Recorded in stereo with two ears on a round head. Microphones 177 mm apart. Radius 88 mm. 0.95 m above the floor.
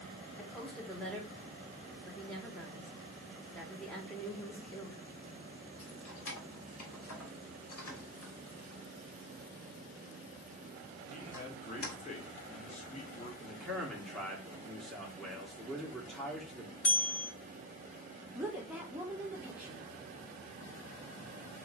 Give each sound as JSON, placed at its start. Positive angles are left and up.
{"t": 0.4, "sound": "a woman speaking", "side_deg": 5, "distance_m": 1.0}
{"t": 5.8, "sound": "keys jangling", "side_deg": 85, "distance_m": 2.5}
{"t": 11.1, "sound": "a man speaking", "side_deg": 35, "distance_m": 1.2}
{"t": 13.4, "sound": "a man speaking", "side_deg": 0, "distance_m": 1.0}
{"t": 16.8, "sound": "a bell", "side_deg": 55, "distance_m": 1.1}
{"t": 18.4, "sound": "a woman speaking", "side_deg": -10, "distance_m": 0.8}